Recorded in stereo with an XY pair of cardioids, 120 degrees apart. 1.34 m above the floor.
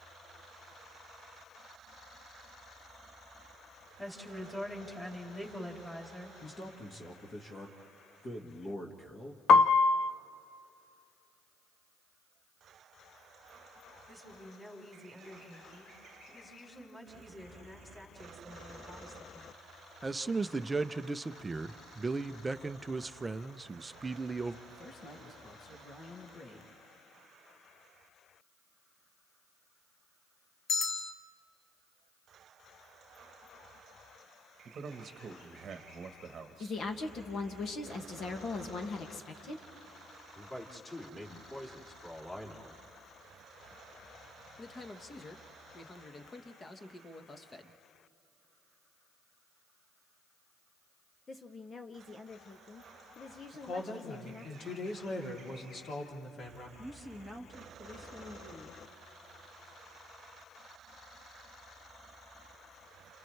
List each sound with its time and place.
4.0 s a woman speaking: 10° left, 3.5 m
6.4 s a man speaking: 35° left, 1.8 m
9.5 s a piano: 60° left, 0.7 m
14.1 s a woman speaking: 10° left, 4 m
20.0 s a man speaking: 15° right, 0.6 m
24.7 s a man speaking: 50° left, 2.5 m
30.7 s a bell: 55° left, 1.3 m
34.6 s a man speaking: 35° right, 1.1 m
36.6 s a woman speaking: 55° left, 2.0 m
40.4 s a man speaking: 25° left, 3 m
44.6 s a man speaking: 25° left, 1.4 m
51.3 s a woman speaking: 30° left, 0.7 m
53.5 s a woman speaking: 45° left, 3 m
56.8 s a woman speaking: 20° left, 1.8 m